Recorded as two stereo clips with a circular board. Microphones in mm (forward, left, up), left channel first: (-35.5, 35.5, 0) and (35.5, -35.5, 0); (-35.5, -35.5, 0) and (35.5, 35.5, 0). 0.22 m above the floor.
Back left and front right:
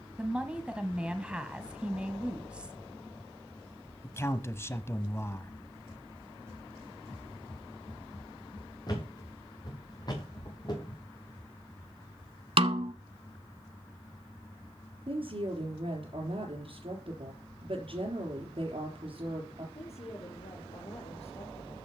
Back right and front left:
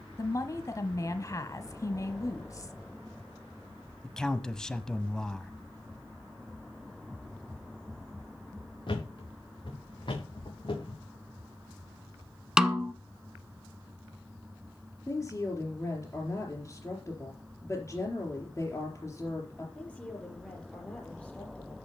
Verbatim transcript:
The money that a man has, he may lose. The Count of Chateau Noir. Things yielding rent are not indestructible, but generally they are preserved up. Things yielding rent are not indestructible.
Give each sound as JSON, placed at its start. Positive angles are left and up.
{"t": 0.2, "sound": "a woman speaking", "azimuth_deg": -120, "distance_m": 1.1}
{"t": 4.0, "sound": "a man speaking", "azimuth_deg": 150, "distance_m": 1.0}
{"t": 8.9, "sound": "a thud", "azimuth_deg": -175, "distance_m": 3.5}
{"t": 12.6, "sound": "a snare drum", "azimuth_deg": -40, "distance_m": 1.0}
{"t": 15.1, "sound": "a woman speaking", "azimuth_deg": -70, "distance_m": 4.0}
{"t": 19.8, "sound": "a woman speaking", "azimuth_deg": 145, "distance_m": 4.5}